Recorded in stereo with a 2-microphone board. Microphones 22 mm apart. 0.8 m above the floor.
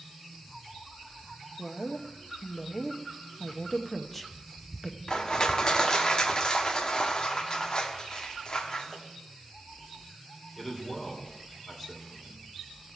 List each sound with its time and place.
1.6 s a woman speaking: 5° left (ahead or behind), 0.9 m
5.1 s crushing: 35° left (ahead or behind), 1.2 m
10.6 s a man speaking: 10° left (ahead or behind), 3 m